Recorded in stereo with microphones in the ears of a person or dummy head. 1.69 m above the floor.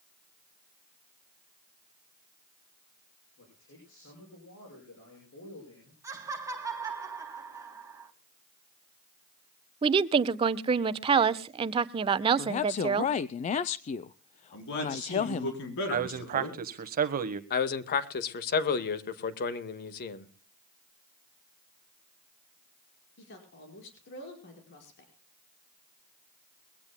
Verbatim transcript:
But he takes some of the water that I have boiled in. We did think of going to Greenwich Palace and talking about Nelson. Perhaps he'll Cyril. write and ask you. I'm glad to see you looking better. I was in practice for several years. I was in practice for several years before joining the museum. He felt almost thrilled by the prospect.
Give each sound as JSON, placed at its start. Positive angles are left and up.
{"t": 3.4, "sound": "a man speaking", "side_deg": 75, "distance_m": 6.5}
{"t": 6.0, "sound": "laughter", "side_deg": -15, "distance_m": 3.0}
{"t": 9.8, "sound": "a woman speaking", "side_deg": -25, "distance_m": 0.9}
{"t": 12.4, "sound": "a woman speaking", "side_deg": 40, "distance_m": 0.5}
{"t": 14.5, "sound": "a man speaking", "side_deg": 65, "distance_m": 4.0}
{"t": 15.9, "sound": "a man speaking", "side_deg": -50, "distance_m": 1.2}
{"t": 17.5, "sound": "a man speaking", "side_deg": 55, "distance_m": 1.5}
{"t": 23.2, "sound": "a woman speaking", "side_deg": 65, "distance_m": 5.0}